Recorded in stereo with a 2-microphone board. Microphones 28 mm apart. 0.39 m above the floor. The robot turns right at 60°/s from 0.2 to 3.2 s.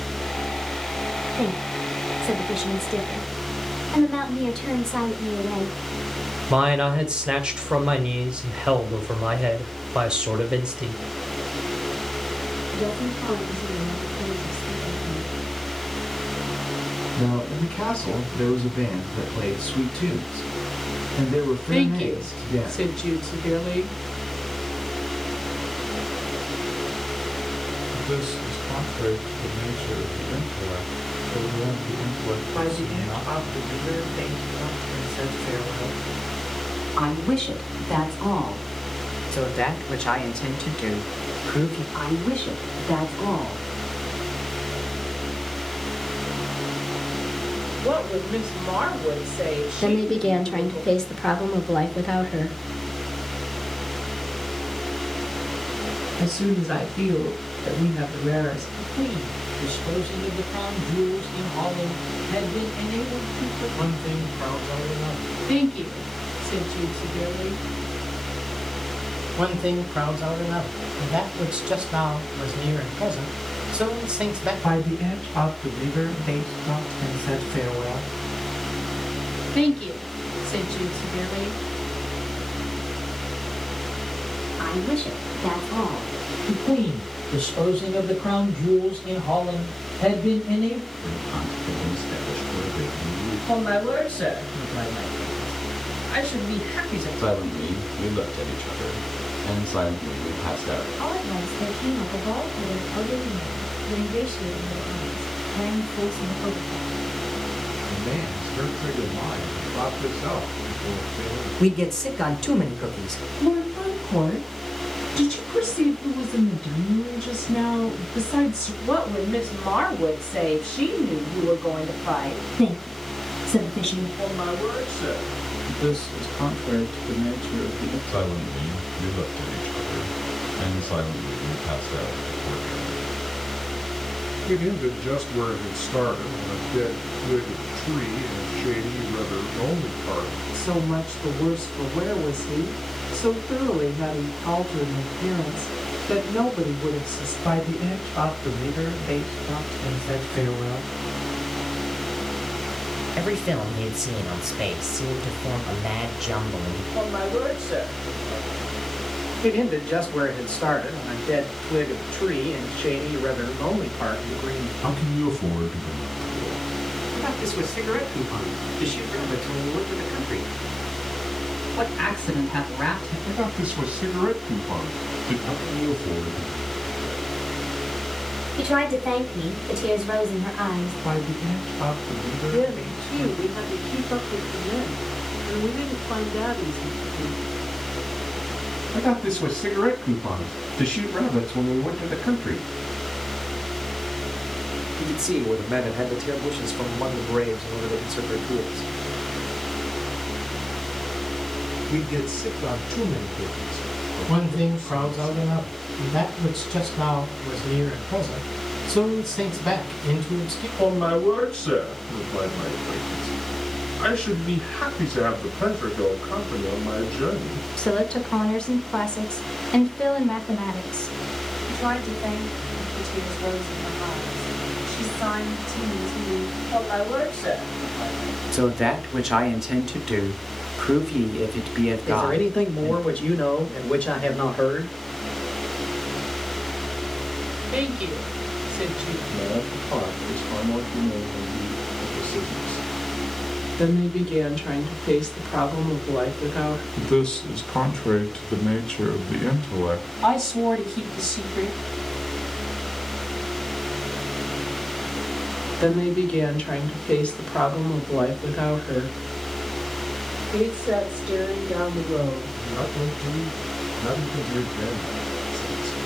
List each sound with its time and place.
1.4 s a woman speaking: 45° right (ahead or behind), 1.1 m; by 5.8 s 15° left (ahead or behind), 1.1 m
6.5 s a man speaking: 30° right (ahead or behind), 1.0 m
12.7 s a woman speaking: 25° left (ahead or behind), 3 m
17.2 s a man speaking: 25° left (ahead or behind), 3.5 m
21.7 s a woman speaking: 15° left (ahead or behind), 1.1 m
27.9 s a man speaking: 15° right (ahead or behind), 1.1 m
32.5 s a man speaking: 15° right (ahead or behind), 1.9 m
37.0 s a woman speaking: 5° left (ahead or behind), 1.8 m
39.3 s a man speaking: 25° left (ahead or behind), 0.8 m
41.9 s a woman speaking: 35° left (ahead or behind), 3.5 m
47.8 s a woman speaking: 25° right (ahead or behind), 1.3 m
49.8 s a woman speaking: 20° left (ahead or behind), 0.8 m
56.2 s a woman speaking: 10° left (ahead or behind), 3 m
58.8 s a man speaking: 35° left (ahead or behind), 3 m
63.8 s a man speaking: 30° left (ahead or behind), 1.7 m
65.5 s a woman speaking: 30° left (ahead or behind), 3.5 m
69.4 s a man speaking: 35° right (ahead or behind), 1.0 m
74.6 s a man speaking: 45° left (ahead or behind), 3 m
79.5 s a woman speaking: 35° left (ahead or behind), 2 m
84.6 s a woman speaking: 20° left (ahead or behind), 1.4 m
86.5 s a man speaking: 35° left (ahead or behind), 1.6 m
90.9 s a man speaking: 40° left (ahead or behind), 3 m
93.5 s a man speaking: 40° left (ahead or behind), 4 m
97.2 s a man speaking: 50° left (ahead or behind), 2.5 m
101.0 s a woman speaking: 40° left (ahead or behind), 3.5 m
107.9 s a man speaking: 35° right (ahead or behind), 1.9 m
111.6 s a man speaking: 10° left (ahead or behind), 1.0 m
113.4 s a woman speaking: 30° left (ahead or behind), 2.5 m
118.8 s a woman speaking: 20° left (ahead or behind), 3 m
122.6 s a woman speaking: 15° left (ahead or behind), 3 m
124.2 s a man speaking: 30° left (ahead or behind), 3.5 m
125.7 s a man speaking: 20° left (ahead or behind), 1.6 m
128.1 s a man speaking: 50° left (ahead or behind), 2.0 m
134.5 s a man speaking: 10° left (ahead or behind), 2.5 m
140.5 s a woman speaking: 35° left (ahead or behind), 3.5 m
147.4 s a man speaking: 45° left (ahead or behind), 2.5 m
153.2 s a man speaking: 10° right (ahead or behind), 1.0 m
156.9 s a man speaking: 25° right (ahead or behind), 1.2 m
159.4 s a man speaking: 35° left (ahead or behind), 1.4 m
164.8 s a man speaking: 10° left (ahead or behind), 2 m
167.1 s a man speaking: 20° left (ahead or behind), 3.5 m
171.8 s a man speaking: 35° left (ahead or behind), 3 m
173.3 s a man speaking: 40° right (ahead or behind), 1.7 m
175.5 s a man speaking: 40° left (ahead or behind), 2.5 m
178.6 s a woman speaking: 15° right (ahead or behind), 1.4 m
181.0 s a man speaking: 10° left (ahead or behind), 0.8 m
182.4 s a woman speaking: 35° left (ahead or behind), 1.3 m
188.9 s a man speaking: 15° left (ahead or behind), 2.5 m
195.0 s a man speaking: 20° right (ahead or behind), 0.9 m
201.9 s a man speaking: 15° left (ahead or behind), 3.5 m
204.3 s a man speaking: 20° left (ahead or behind), 3 m
210.8 s a man speaking: 25° left (ahead or behind), 3 m
217.8 s a woman speaking: 30° left (ahead or behind), 0.9 m
221.7 s a woman speaking: centre (ahead or behind), 2.5 m
226.7 s a man speaking: 40° left (ahead or behind), 2 m
228.5 s a man speaking: 15° right (ahead or behind), 0.8 m
232.1 s a man speaking: 40° left (ahead or behind), 1.2 m
237.7 s a woman speaking: 40° right (ahead or behind), 1.0 m
239.3 s a man speaking: 40° left (ahead or behind), 1.2 m
243.8 s a woman speaking: 20° left (ahead or behind), 1.3 m
247.0 s a man speaking: 25° left (ahead or behind), 0.8 m
250.2 s a woman speaking: 15° left (ahead or behind), 2 m
255.8 s a woman speaking: 40° left (ahead or behind), 1.2 m
260.5 s a woman speaking: 25° right (ahead or behind), 1.2 m
262.6 s a man speaking: 15° left (ahead or behind), 3 m